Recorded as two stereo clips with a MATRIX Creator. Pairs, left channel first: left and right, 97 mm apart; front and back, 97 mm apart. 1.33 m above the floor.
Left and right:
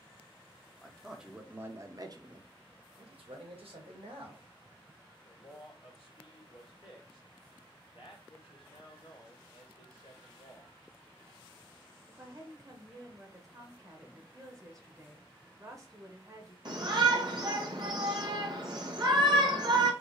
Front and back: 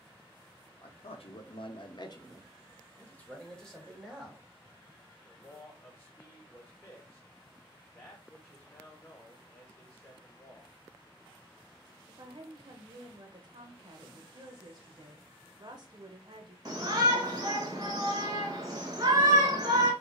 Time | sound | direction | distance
0.8 | a man speaking | 5° left | 1.0 m
5.2 | a man speaking | 65° left | 2.0 m
12.1 | a woman speaking | 145° right | 1.1 m
16.6 | a shout | 130° right | 1.4 m